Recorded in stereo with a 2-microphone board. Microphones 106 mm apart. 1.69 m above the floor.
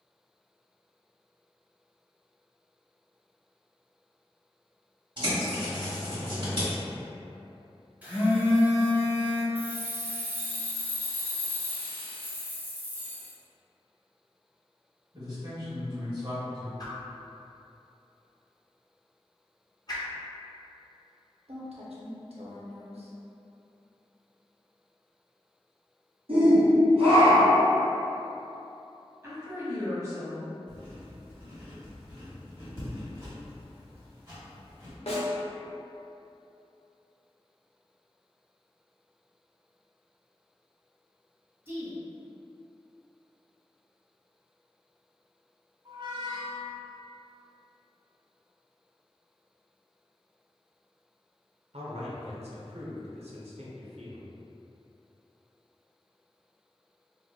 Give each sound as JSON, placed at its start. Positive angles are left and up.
{"t": 5.2, "sound": "a bird", "side_deg": -45, "distance_m": 1.8}
{"t": 8.0, "sound": "a phone buzzing", "side_deg": -10, "distance_m": 1.0}
{"t": 9.6, "sound": "keys jangling", "side_deg": 15, "distance_m": 1.0}
{"t": 15.1, "sound": "a man speaking", "side_deg": -35, "distance_m": 1.8}
{"t": 16.8, "sound": "a whoosh", "side_deg": 40, "distance_m": 0.7}
{"t": 21.5, "sound": "a woman speaking", "side_deg": -75, "distance_m": 0.8}
{"t": 26.3, "sound": "a shout", "side_deg": -60, "distance_m": 1.3}
{"t": 29.2, "sound": "a woman speaking", "side_deg": -30, "distance_m": 1.5}
{"t": 30.7, "sound": "writing", "side_deg": -20, "distance_m": 1.9}
{"t": 35.1, "sound": "a snare drum", "side_deg": 75, "distance_m": 0.9}
{"t": 41.6, "sound": "a woman speaking", "side_deg": -25, "distance_m": 1.4}
{"t": 45.9, "sound": "a squeak", "side_deg": -45, "distance_m": 0.8}
{"t": 51.7, "sound": "a man speaking", "side_deg": -80, "distance_m": 0.8}